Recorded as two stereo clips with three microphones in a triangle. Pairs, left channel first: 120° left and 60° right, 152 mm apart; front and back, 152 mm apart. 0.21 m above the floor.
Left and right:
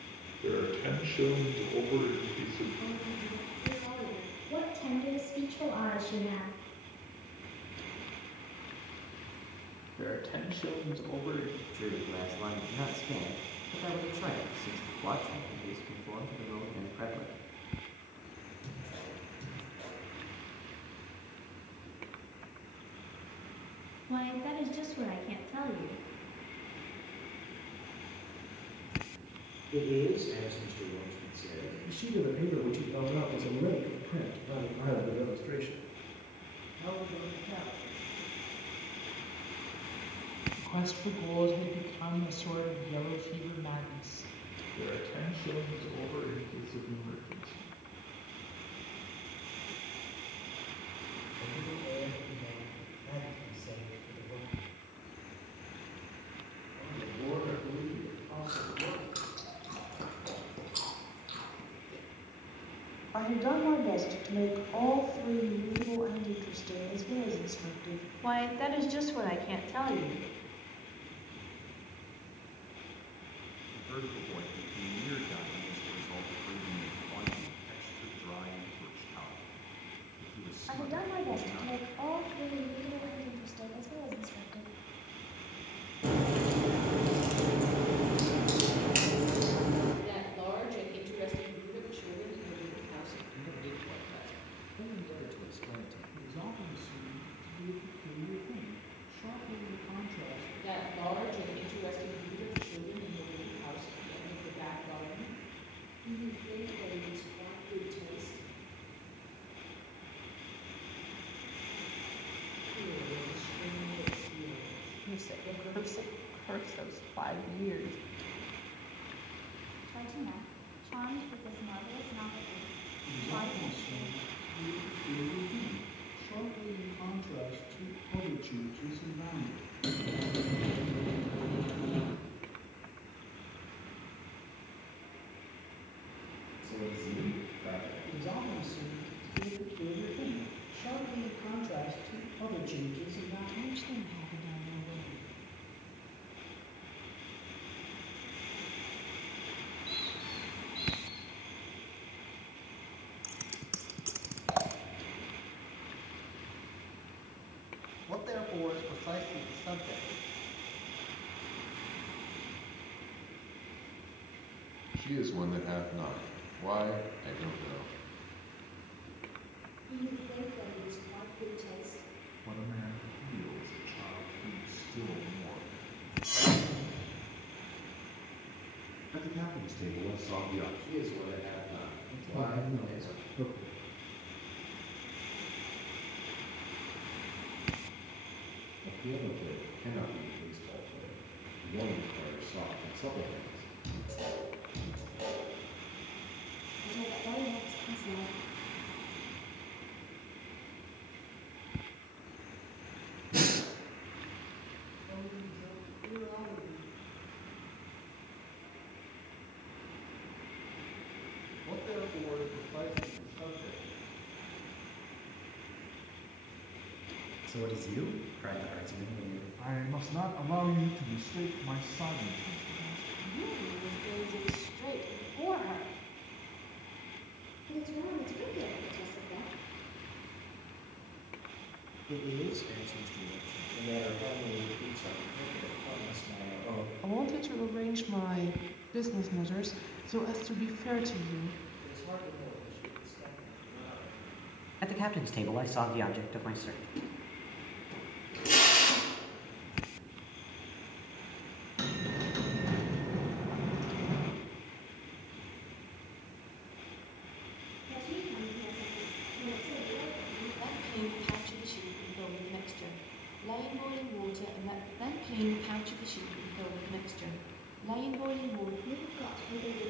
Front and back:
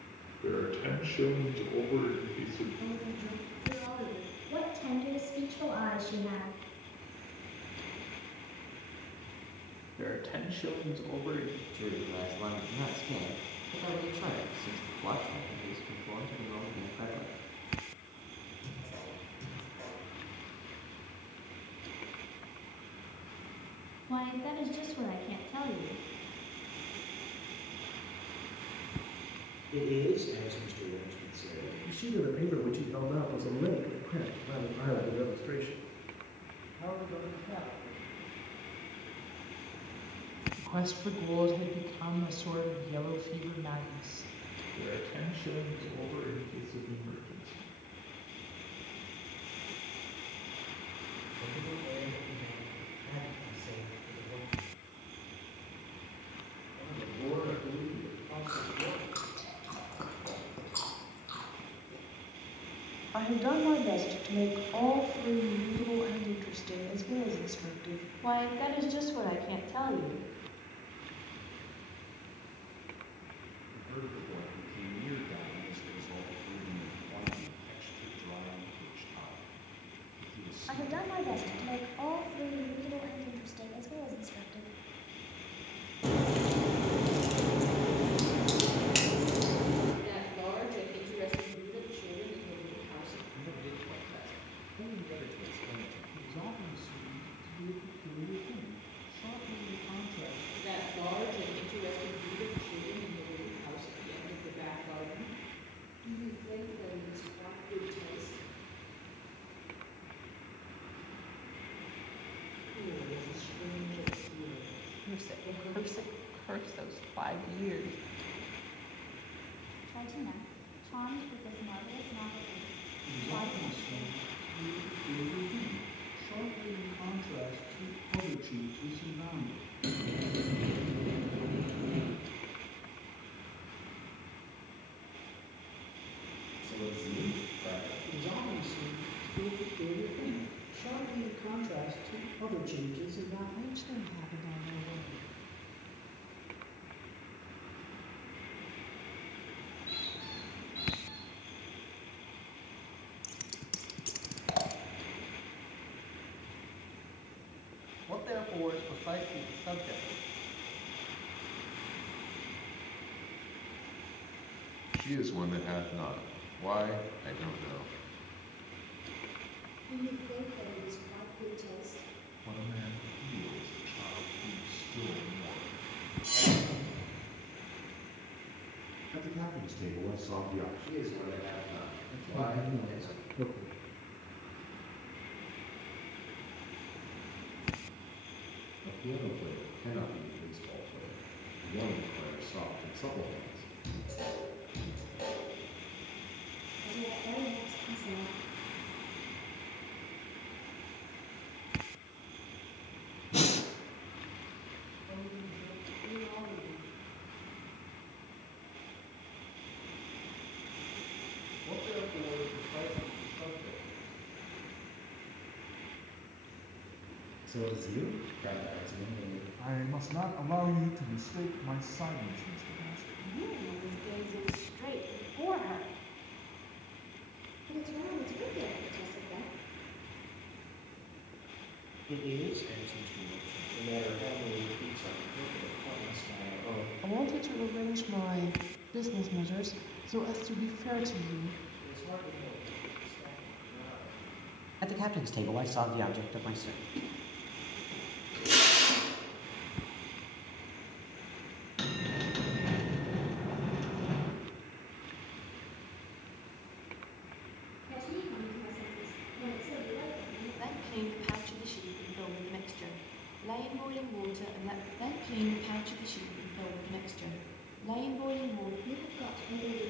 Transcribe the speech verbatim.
There are ten shillings over in case of... Oh, Pedro, you're Oliver. What tender, speechful eyes you have. There are ten shillings over in... Drew glanced long, not scant, but that was a triumph, since the watchman at least conformed to the moment incredibly. Why, that is just what I can't tell you. It is, as Mister Roach would say. The sheet in the paper which he held up was a link of print, not an island of illustration. How did you open the cap? The quest for gold had become a sort of yellow fever madness. There are ten shillings over in case of emergency. The little air of humanity tragically saved for the workman. Oh, Lord, I believe you could possibly work. I have done my best to make all three readable and interesting, as well as instructive. Why, that is just what I can't tell you. The third report became near dying as a result of breathing in a quantity of extra dry and birch tar. He was I have done my best to make all three readable and interesting, as well as instructive. That large and interesting brood of children in the little house never did quite catch him. When he endeavored to explain it to him, it was often assumed to be a peculiar thing, sharply in contrast. That large and interesting brood of children in the little house at the end of the back garden. Do you think that it is quite good taste? Here was a strange experience. You said, curse, curse those five years. Tritina, charmed with this marvelous novelty, it is often assumed to be a peculiar thing, sharply in contrast to other changes in value. So what does it mean, Cracker? It is often assumed to be a peculiar thing, sharply in contrast to other changes in value. Catch them having on their way. What therefore is precisely the subject? She is one that hath not. Why, I don't know. Do you think that it is quite good taste? When a man feels, a child feels still more. At the captain's table I saw Bianca. She is one that hath not. Why, I know. No clue. A piano player cannot be a baseball player. One requires soft and supple hands. I take that very next consider. Oh, you jumped clear out of me. What therefore is precisely the subject? So it is you? Cried the herdsman when you... I must not allow you to mistake my silence, Mister Basque. William was gazing straight before her. But it's wrong, it's wicked, protested Beth. It is, as Mister Roach would say. No matter how many defeats are inflicted upon us by our own. I wanted to arrange my business matters so as to be fair to you. It is hardly more than she could stand, not I. At the captain's table I saw the object of my search. Catch me coming to my senses when it's so delightful to be. Then clean the pouch of the sheep and fill with the mixture. Lay in boiling water and let then clean the pouch of the sheep and fill with the mixture. Lay in boiling water. You have got an odor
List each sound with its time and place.
0.4 s a man speaking: 40° right, 3.5 m
2.8 s a man speaking: 140° left, 3.5 m
4.5 s a woman speaking: 175° left, 5 m
10.0 s a man speaking: 80° left, 1.2 m
11.7 s a man speaking: 125° right, 1.7 m
18.6 s a man speaking: 105° right, 3 m
24.1 s a woman speaking: 50° right, 2 m
29.7 s a man speaking: 135° right, 3.5 m
31.8 s a man speaking: 75° right, 2.5 m
36.8 s a man speaking: 75° right, 5 m
40.6 s a woman speaking: 140° left, 1.4 m
44.8 s a man speaking: 165° left, 1.8 m
51.4 s a man speaking: straight behind, 5.5 m
56.8 s a man speaking: 55° right, 5.5 m
58.5 s chewing: 70° right, 2.5 m
63.1 s a woman speaking: 85° left, 1.7 m
68.2 s a woman speaking: 35° left, 1.6 m
73.7 s a man speaking: 170° right, 2 m
80.7 s a woman speaking: 95° right, 1.5 m
86.0 s a crack: 90° right, 1.9 m
90.0 s a woman speaking: 95° right, 4 m
93.3 s a man speaking: 160° left, 2 m
96.1 s a man speaking: 50° right, 1.3 m
100.6 s a woman speaking: straight behind, 5 m
106.0 s a woman speaking: 50° right, 7 m
112.7 s a woman speaking: 45° right, 5 m
115.1 s a woman speaking: 110° left, 1.0 m
119.9 s a woman speaking: 35° right, 1.9 m
123.0 s a man speaking: 140° left, 2 m
129.8 s a bell: 155° right, 1.4 m
136.6 s a man speaking: 75° right, 5.5 m
138.1 s a man speaking: 170° left, 4.5 m
143.6 s a woman speaking: 50° right, 1.3 m
149.9 s a squeak: 75° right, 1.8 m
153.2 s scissors: 15° left, 0.5 m
158.1 s a man speaking: 110° right, 1.5 m
165.0 s a man speaking: 80° right, 1.4 m
169.9 s a woman speaking: 115° right, 3 m
172.4 s a man speaking: 110° right, 1.5 m
176.2 s a thud: 150° right, 2 m
179.1 s a man speaking: 120° right, 2.5 m
180.8 s a man speaking: 45° right, 5 m
182.1 s a man speaking: 120° right, 2.5 m
188.8 s a man speaking: 55° right, 2 m
193.8 s a man speaking: 35° right, 5 m
196.8 s a woman speaking: 175° left, 2.5 m
203.3 s breathing: 45° right, 0.6 m
205.1 s a man speaking: 45° right, 7 m
211.7 s a man speaking: 130° right, 1.8 m
217.5 s a man speaking: 150° right, 3 m
219.6 s a man speaking: 130° right, 1.0 m
223.2 s a woman speaking: 65° left, 1.4 m
227.7 s a woman speaking: 150° left, 3.5 m
232.1 s a man speaking: 110° right, 1.3 m
233.8 s a man speaking: 80° right, 4.5 m
237.0 s a woman speaking: 160° right, 1.1 m
241.8 s a man speaking: 60° right, 6.5 m
244.8 s a man speaking: 175° right, 1.0 m
247.0 s a splash: 140° left, 3 m
251.8 s a bell: 85° right, 1.7 m
257.9 s a woman speaking: 30° right, 4.5 m
260.6 s a woman speaking: 80° left, 1.5 m
265.0 s a woman speaking: 30° right, 1.9 m
268.9 s a woman speaking: 155° right, 3.5 m